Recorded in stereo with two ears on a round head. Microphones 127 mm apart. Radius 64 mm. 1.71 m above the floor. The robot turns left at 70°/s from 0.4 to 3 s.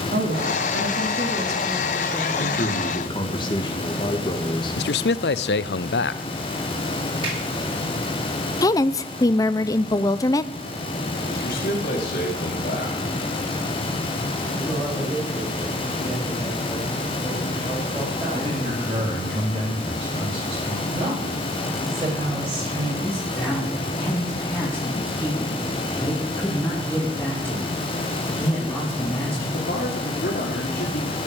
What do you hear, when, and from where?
0.1 s a woman speaking: 80° right, 2.5 m; by 2.7 s 115° left, 2.5 m
2.4 s a man speaking: 75° left, 2 m; by 4.8 s 35° left, 2 m
4.8 s a man speaking: 80° left, 0.6 m
7.2 s a finger snap: 40° right (ahead or behind), 9 m
8.6 s a woman speaking: 25° left (ahead or behind), 0.5 m
11.3 s a man speaking: 65° left (ahead or behind), 4.5 m
14.5 s a man speaking: 20° right (ahead or behind), 6.5 m
18.3 s a man speaking: 40° right (ahead or behind), 3 m
20.9 s a woman speaking: 40° right (ahead or behind), 7 m
23.0 s a man speaking: 10° left (ahead or behind), 3 m
29.5 s a man speaking: 75° left (ahead or behind), 3.5 m